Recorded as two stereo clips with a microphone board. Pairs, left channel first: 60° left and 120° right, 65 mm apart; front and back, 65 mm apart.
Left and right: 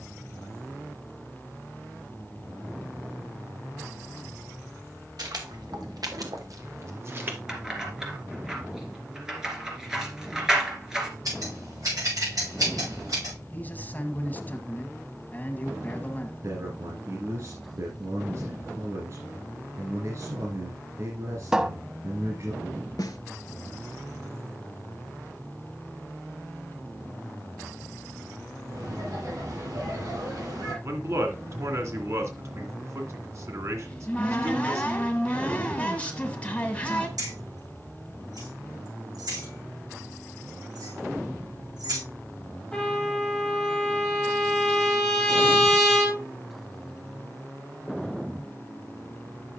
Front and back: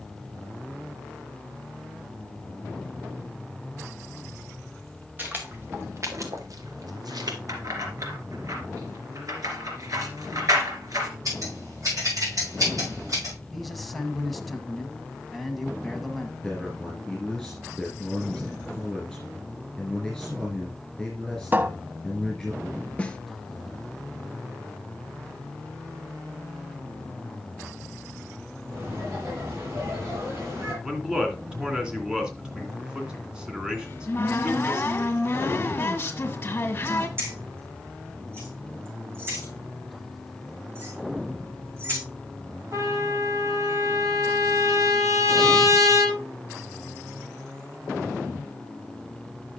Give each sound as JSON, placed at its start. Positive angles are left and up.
{"t": 5.2, "sound": "footsteps", "azimuth_deg": -120, "distance_m": 2.5}
{"t": 7.5, "sound": "keys jangling", "azimuth_deg": 160, "distance_m": 2.5}
{"t": 11.2, "sound": "scissors", "azimuth_deg": -145, "distance_m": 6.0}
{"t": 13.5, "sound": "a man speaking", "azimuth_deg": 85, "distance_m": 1.3}
{"t": 16.4, "sound": "a man speaking", "azimuth_deg": -85, "distance_m": 3.5}
{"t": 21.5, "sound": "a cupboard door", "azimuth_deg": 170, "distance_m": 0.5}
{"t": 23.0, "sound": "a snare drum", "azimuth_deg": 70, "distance_m": 0.8}
{"t": 28.7, "sound": "laughter", "azimuth_deg": -130, "distance_m": 5.5}
{"t": 30.8, "sound": "a man speaking", "azimuth_deg": -105, "distance_m": 2.5}
{"t": 33.9, "sound": "a cupboard door", "azimuth_deg": 10, "distance_m": 1.8}
{"t": 37.2, "sound": "keys jangling", "azimuth_deg": -130, "distance_m": 8.0}
{"t": 42.7, "sound": "a trumpet", "azimuth_deg": 145, "distance_m": 3.5}